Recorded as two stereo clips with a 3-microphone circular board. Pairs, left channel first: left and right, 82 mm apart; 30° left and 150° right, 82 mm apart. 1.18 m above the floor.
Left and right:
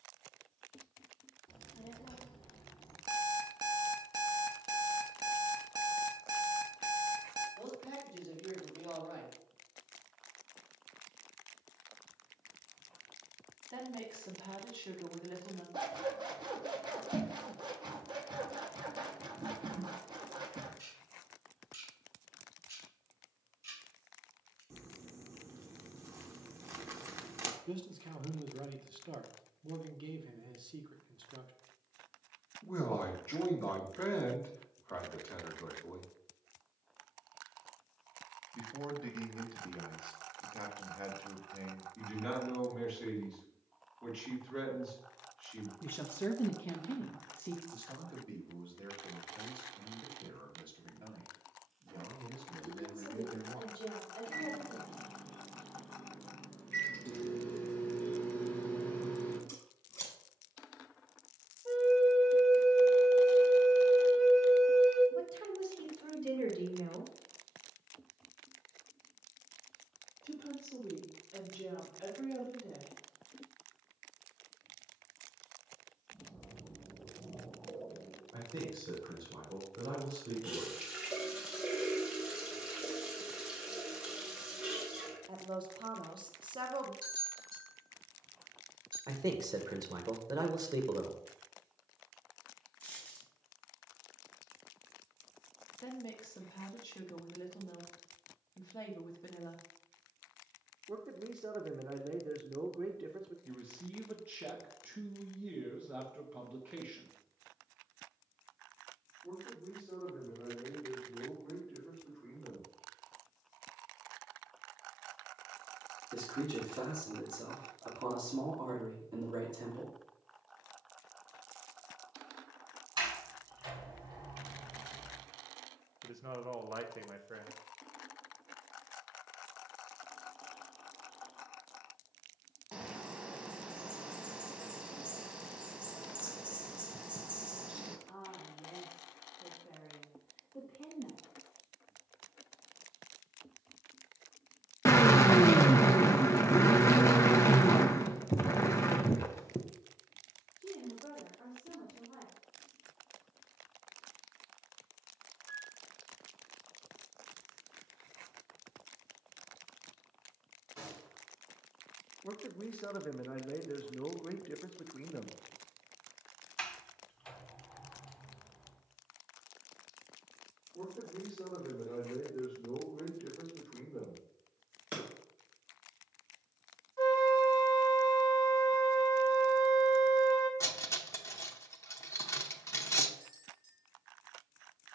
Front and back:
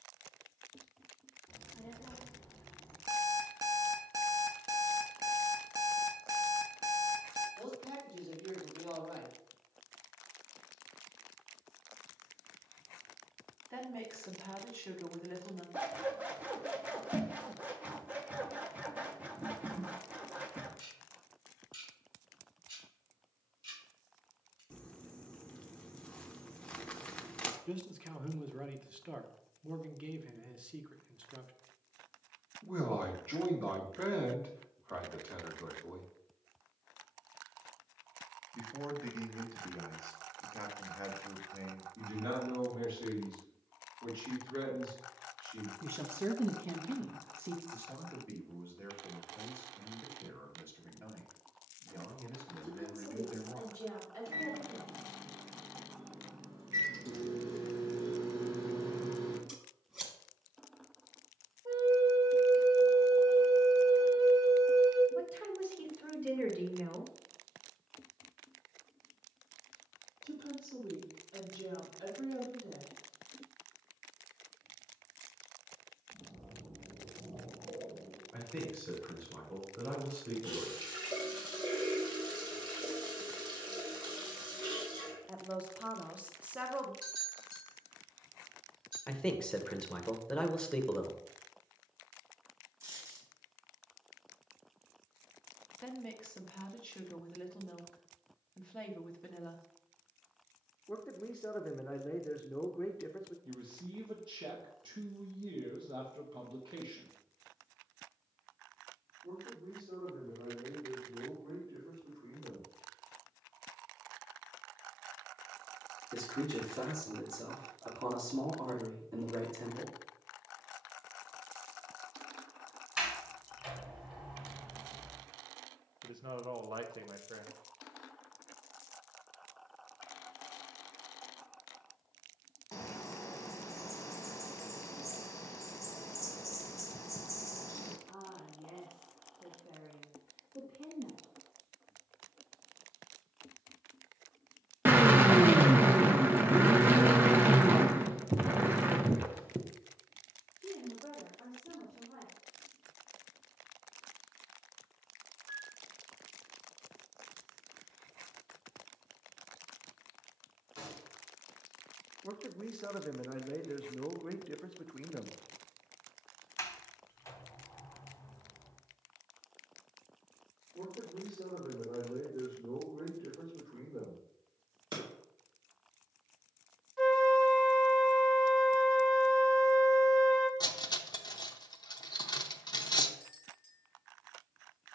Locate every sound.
1.5 s a child speaking: 85° left, 1.0 m
3.1 s an alarm clock: 115° right, 0.8 m
7.6 s a man speaking: 140° right, 4 m
13.7 s a woman speaking: 100° right, 2 m
15.7 s scissors: 85° right, 0.8 m
20.8 s ticking: 140° right, 3 m
24.7 s crumpling: 45° right, 0.7 m
27.7 s a man speaking: 75° right, 0.8 m
32.6 s a man speaking: 150° left, 1.9 m
38.5 s a man speaking: 105° right, 1.1 m
42.0 s a man speaking: 170° right, 2.5 m
45.8 s a woman speaking: 150° left, 1.1 m
47.7 s a man speaking: 90° right, 1.6 m
52.6 s a woman speaking: 105° right, 4 m
54.2 s a microwave: 160° left, 1.2 m
59.5 s scissors: 130° left, 1.4 m
61.6 s a flute: 165° right, 1.3 m
65.2 s a woman speaking: 80° right, 1.7 m
70.2 s a woman speaking: 150° right, 3.5 m
76.1 s a splash: 170° right, 3.5 m
78.3 s a man speaking: 90° right, 3.5 m
80.4 s a running tap: 165° right, 2 m
85.3 s a woman speaking: 75° right, 0.8 m
87.0 s a bell: 125° right, 3.5 m
89.1 s a man speaking: 50° right, 0.8 m
92.8 s a dropped coin: 170° left, 3 m
95.8 s a woman speaking: 105° left, 0.9 m
100.9 s a man speaking: 45° right, 0.6 m
103.5 s a man speaking: 160° right, 1.2 m
109.2 s a man speaking: 165° right, 3.5 m
116.1 s a man speaking: 115° right, 3 m
123.0 s a sliding door: 75° right, 3.5 m
126.0 s a man speaking: 135° right, 0.6 m
132.7 s a bird: 20° right, 0.9 m
138.1 s a woman speaking: 170° left, 1.6 m
144.8 s a drill: 145° left, 0.5 m
150.6 s a woman speaking: 110° right, 3 m
155.5 s a flute: 170° left, 3.5 m
160.8 s a gunshot: 140° right, 3.5 m
162.2 s a man speaking: 140° left, 0.7 m
166.6 s a sliding door: 20° left, 0.7 m
170.7 s a man speaking: straight behind, 3.5 m
174.9 s breaking glass: 160° right, 2.5 m
177.0 s a flute: 125° left, 1.1 m
180.6 s cutlery clinking: 40° left, 0.5 m
183.2 s a bell: 75° right, 4 m